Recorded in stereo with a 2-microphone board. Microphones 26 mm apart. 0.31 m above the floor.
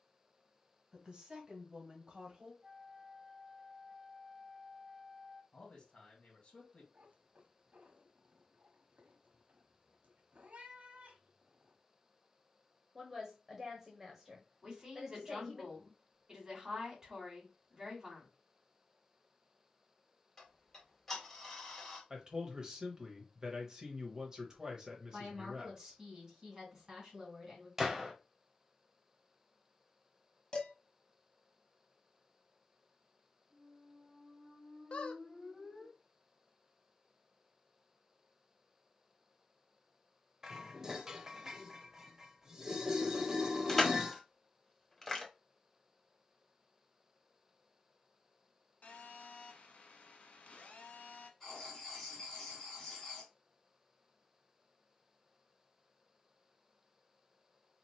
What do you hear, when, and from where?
0.9 s a woman speaking: 30° right (ahead or behind), 2.5 m; by 2.5 s 35° right (ahead or behind), 1.4 m
2.6 s a flute: 15° right (ahead or behind), 1.1 m
5.5 s a man speaking: 45° left (ahead or behind), 1.9 m
6.9 s a cat meowing: 60° right (ahead or behind), 1.0 m
12.9 s a woman speaking: 15° right (ahead or behind), 1.0 m
14.6 s a woman speaking: 20° right (ahead or behind), 3 m
20.4 s ticking: 15° left (ahead or behind), 1.8 m
22.1 s a man speaking: 25° right (ahead or behind), 1.0 m
25.1 s a woman speaking: 25° right (ahead or behind), 3 m
27.8 s a gunshot: 10° right (ahead or behind), 1.0 m
30.5 s dishes clattering: 35° left (ahead or behind), 1.1 m
33.5 s a squeak: 45° right (ahead or behind), 1.7 m
34.9 s a squeak: 45° left (ahead or behind), 0.5 m
40.4 s dishes clattering: 20° right (ahead or behind), 0.6 m
43.7 s crushing: 10° left (ahead or behind), 0.9 m
48.8 s a phone buzzing: 65° left (ahead or behind), 1.0 m
51.4 s writing: 15° left (ahead or behind), 2.5 m